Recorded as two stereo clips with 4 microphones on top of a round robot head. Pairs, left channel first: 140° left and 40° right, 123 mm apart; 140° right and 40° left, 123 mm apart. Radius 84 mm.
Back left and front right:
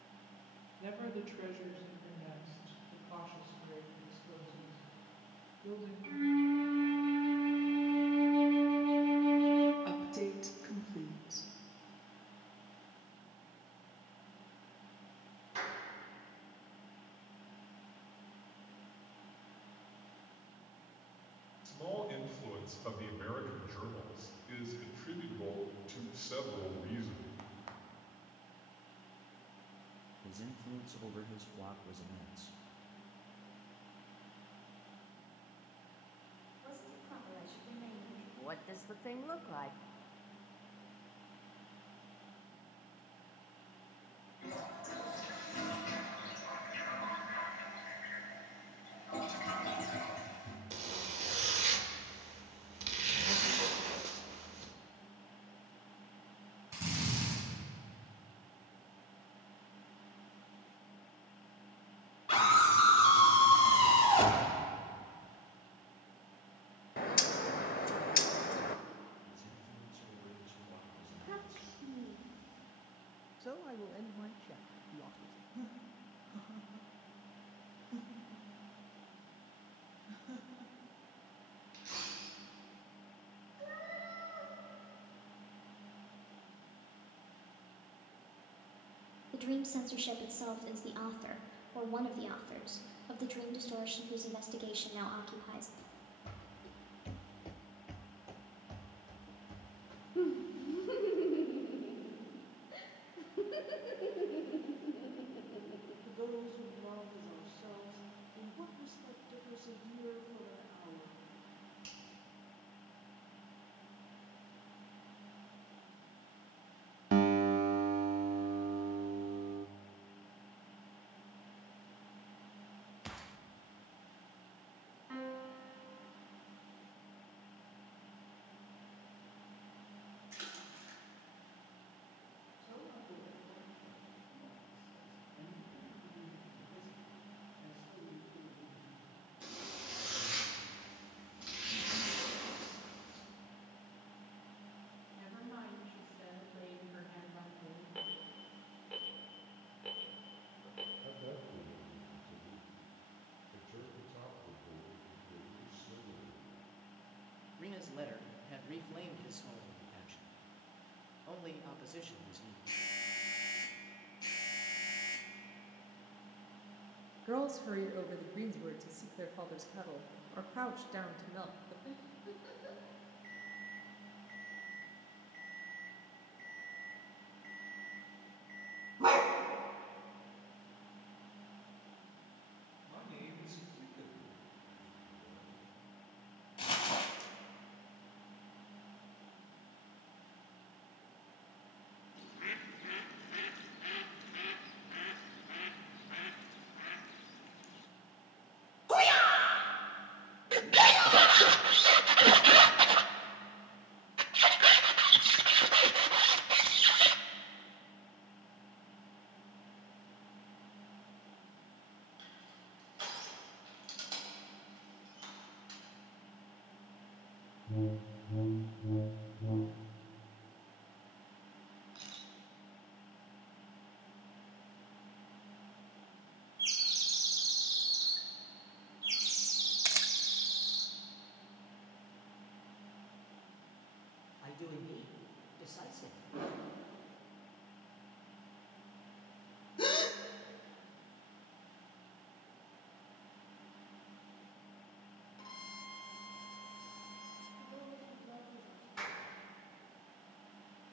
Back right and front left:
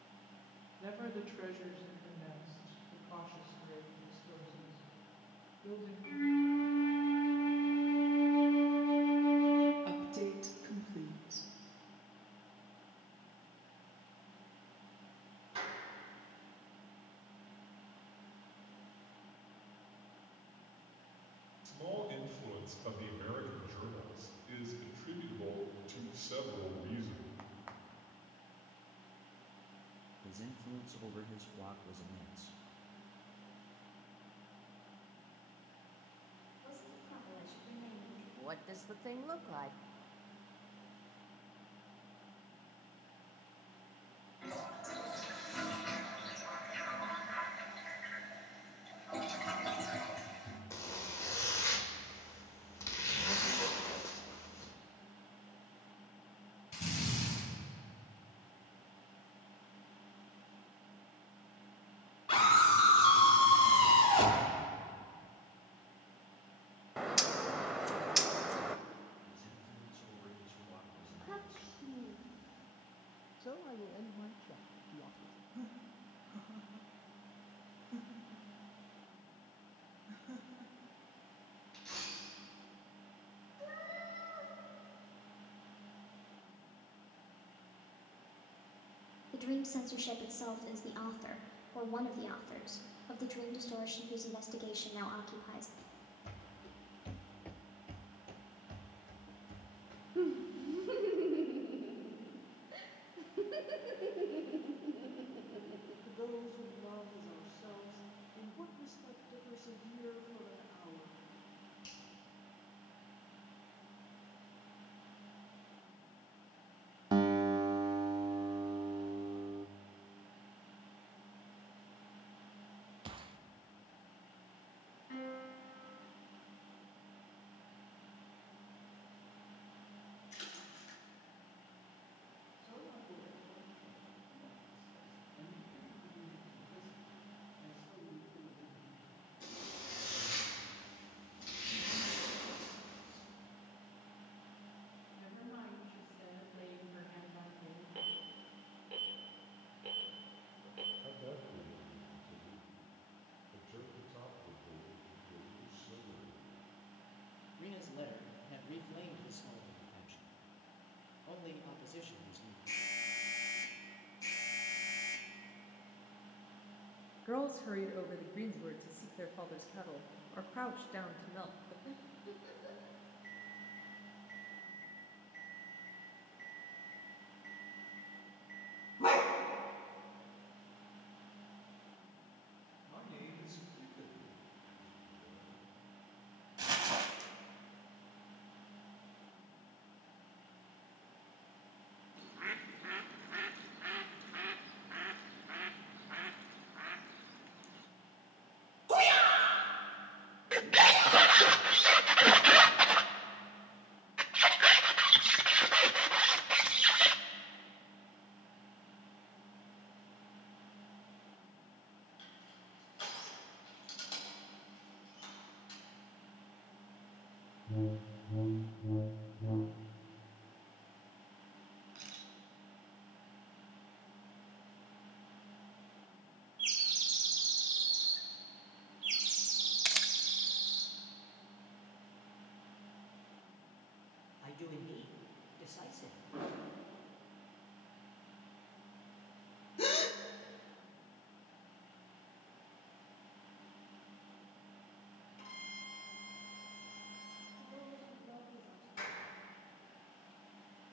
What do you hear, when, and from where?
0.8 s a woman speaking: 20° right, 1.7 m; by 5.9 s 100° right, 6 m
6.0 s a flute: 85° right, 1.4 m
9.8 s a woman speaking: 50° left, 1.2 m
15.6 s a clap: 5° right, 5 m
21.6 s a man speaking: 55° left, 3.5 m
27.4 s a crack: 35° right, 1.2 m
30.2 s a man speaking: 5° right, 0.8 m
36.6 s a woman speaking: 115° right, 3.5 m
38.4 s a woman speaking: 80° left, 0.8 m
44.4 s a toilet flushing: 130° left, 2.5 m
50.7 s a zipper: 70° right, 1.2 m
56.7 s a drill: 105° right, 4 m
62.3 s a scream: straight behind, 6 m
67.0 s a bird: 130° left, 0.6 m
69.3 s a man speaking: 60° right, 3.5 m
71.1 s a child speaking: 45° right, 1.1 m
73.4 s a man speaking: 130° right, 0.6 m
75.5 s laughter: 15° right, 1.4 m
81.7 s a dropped coin: 55° right, 3.5 m
83.6 s a cat meowing: 45° right, 7 m
89.3 s a woman speaking: 85° right, 1.3 m
95.8 s running footsteps: 170° right, 2 m; by 100.0 s 15° left, 3 m
100.2 s laughter: 90° left, 1.7 m
106.0 s a woman speaking: 80° right, 1.9 m
111.8 s a finger snap: 85° right, 3 m
117.1 s a guitar: 20° right, 0.6 m
123.0 s a gunshot: 50° left, 0.7 m
125.1 s a piano: 120° right, 1.7 m
130.3 s a splash: 110° right, 2.5 m
132.6 s a man speaking: 80° right, 6.5 m
139.4 s a zipper: 120° right, 5.5 m
145.2 s a woman speaking: 115° right, 7 m
147.9 s an alarm: 55° left, 2 m
151.0 s a man speaking: 30° right, 2 m
157.6 s a man speaking: 125° right, 1.3 m
162.7 s an alarm: 175° left, 1.3 m
167.2 s a woman speaking: 75° right, 1.0 m
171.8 s a giggle: 140° right, 4.5 m
173.2 s an alarm clock: 45° right, 1.8 m
179.0 s a dog barking: 95° right, 2 m
182.9 s a man speaking: 85° right, 6.5 m
186.6 s crumpling: 95° left, 0.6 m
192.2 s a bird: 110° left, 0.7 m
198.9 s a shout: 55° left, 2.5 m
200.5 s a squeak: 35° right, 0.6 m
212.2 s crushing: 95° right, 4 m
217.7 s a whoosh: 170° left, 0.7 m
221.9 s a camera shutter: 10° left, 1.1 m
226.6 s a bird: 25° left, 1.5 m
229.8 s a camera shutter: 50° right, 0.9 m
234.4 s a man speaking: 165° right, 2.5 m
236.3 s a thud: 40° right, 4 m
239.8 s a gasp: 175° right, 0.7 m
245.4 s a violin: 165° right, 1.4 m
247.6 s a woman speaking: 20° right, 5 m
249.0 s a clap: 135° right, 6.5 m